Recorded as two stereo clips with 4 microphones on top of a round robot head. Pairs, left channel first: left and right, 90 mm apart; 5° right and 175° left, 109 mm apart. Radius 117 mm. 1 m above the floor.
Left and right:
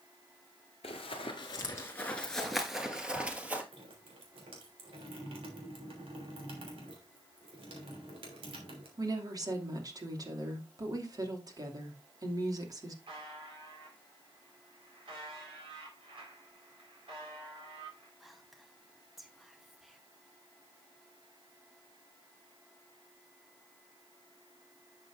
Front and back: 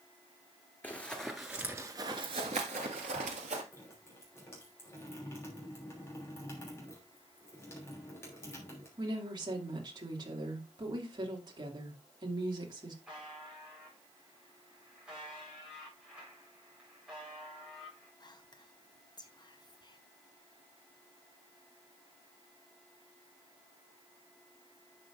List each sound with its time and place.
0.8 s running footsteps: 65° left, 1.3 m; by 3.6 s 160° right, 1.9 m
3.7 s dripping: 75° right, 3 m
9.0 s a woman speaking: 135° right, 2.5 m
13.1 s a buzzer: 100° right, 4.5 m
18.2 s whispering: straight ahead, 1.0 m